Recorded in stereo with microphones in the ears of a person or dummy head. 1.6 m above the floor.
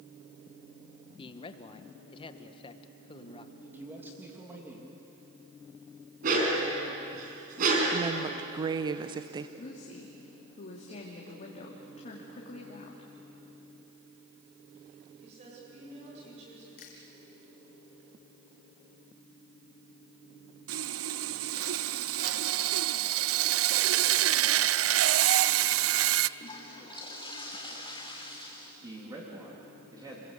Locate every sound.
1.2 s a man speaking: 30° left (ahead or behind), 1.3 m
3.6 s a man speaking: 10° right (ahead or behind), 2.5 m
6.2 s a dog barking: 50° right (ahead or behind), 6 m
7.9 s a woman speaking: 25° right (ahead or behind), 0.7 m
9.6 s a woman speaking: 45° left (ahead or behind), 2.5 m
15.2 s a woman speaking: 40° right (ahead or behind), 8.5 m
16.8 s chewing: 45° left (ahead or behind), 3.5 m
20.7 s sawing: 70° right (ahead or behind), 0.6 m
26.4 s a toilet flushing: 25° left (ahead or behind), 3 m
28.8 s a man speaking: 20° right (ahead or behind), 3 m